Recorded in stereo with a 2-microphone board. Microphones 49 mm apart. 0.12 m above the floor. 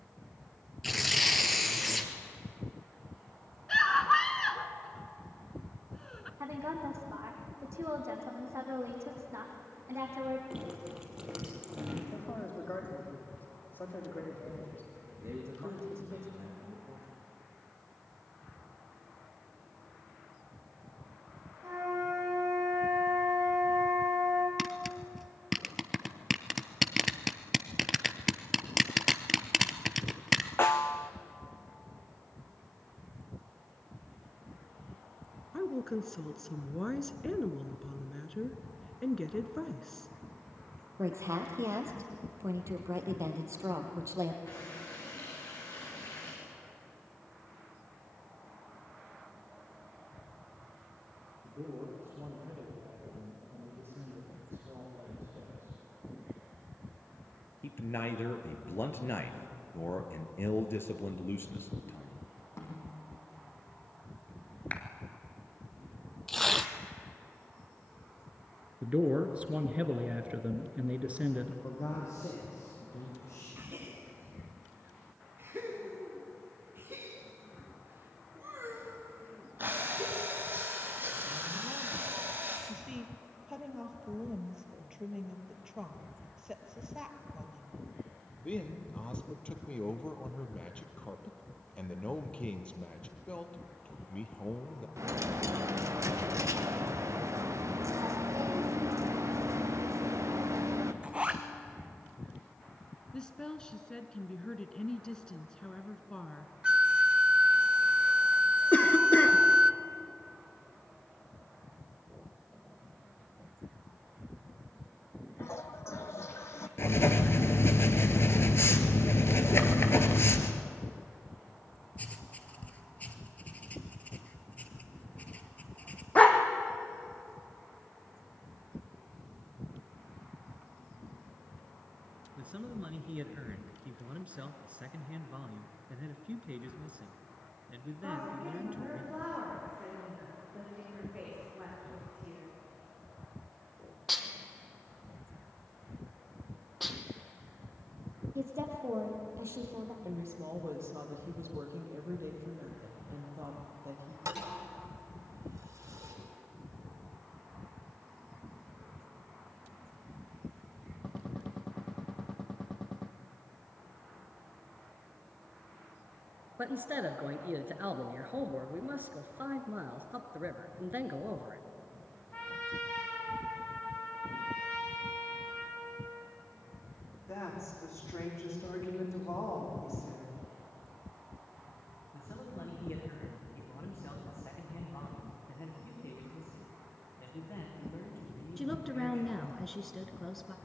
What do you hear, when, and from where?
0.8 s tearing paper: 5° left (ahead or behind), 2.5 m
3.7 s a scream: 15° left (ahead or behind), 1.1 m
6.4 s a woman speaking: 65° right (ahead or behind), 5 m
10.5 s dripping: 15° right (ahead or behind), 3.5 m
12.1 s a man speaking: 40° left (ahead or behind), 5.5 m
15.2 s a man speaking: 55° right (ahead or behind), 6.5 m
21.6 s a flute: 75° right (ahead or behind), 7 m
24.6 s tapping: centre (ahead or behind), 0.9 m
30.6 s a snare drum: 50° left (ahead or behind), 1.5 m
35.5 s a woman speaking: 5° left (ahead or behind), 1.2 m
41.0 s a woman speaking: 70° right (ahead or behind), 3.5 m
44.5 s a running tap: 85° left, 8.5 m
51.4 s a man speaking: 50° right (ahead or behind), 6.5 m
57.6 s a man speaking: 50° left (ahead or behind), 2 m
62.6 s a snare drum: 65° left (ahead or behind), 6.5 m
64.7 s a clap: 30° left (ahead or behind), 1.7 m
66.3 s tearing paper: 5° left (ahead or behind), 1.2 m
68.8 s a man speaking: 25° right (ahead or behind), 1.6 m
71.6 s a man speaking: 75° left (ahead or behind), 5.5 m
73.6 s a gasp: 45° right (ahead or behind), 7.5 m
79.6 s breathing: 45° right (ahead or behind), 4 m
82.7 s a woman speaking: 15° right (ahead or behind), 3 m
88.4 s a man speaking: 20° left (ahead or behind), 2.5 m
95.0 s a dropped coin: 80° right, 2 m
101.0 s a zipper: 25° right (ahead or behind), 2 m
103.1 s a woman speaking: 15° left (ahead or behind), 1.3 m
106.6 s a flute: 25° right (ahead or behind), 0.5 m
108.7 s a cough: 30° left (ahead or behind), 1.8 m
115.4 s a toilet flushing: 60° left (ahead or behind), 1.4 m
116.8 s writing: 55° left (ahead or behind), 1.5 m
122.0 s writing: 30° left (ahead or behind), 1.8 m
126.2 s a dog barking: 30° left (ahead or behind), 2.5 m
132.4 s a man speaking: 30° right (ahead or behind), 1.8 m
138.0 s a woman speaking: 20° right (ahead or behind), 7.5 m
144.1 s dishes clattering: centre (ahead or behind), 3 m
148.3 s a woman speaking: 65° right (ahead or behind), 4 m
150.0 s a woman speaking: 65° right (ahead or behind), 5 m
154.2 s a thud: 90° right, 9.5 m
161.0 s a gunshot: 10° left (ahead or behind), 1.9 m
166.6 s a man speaking: 45° right (ahead or behind), 1.9 m
172.3 s a trumpet: 30° left (ahead or behind), 8 m
177.3 s a woman speaking: 75° left (ahead or behind), 8 m
182.1 s a man speaking: 65° left (ahead or behind), 8.5 m
188.6 s a woman speaking: 5° left (ahead or behind), 1.4 m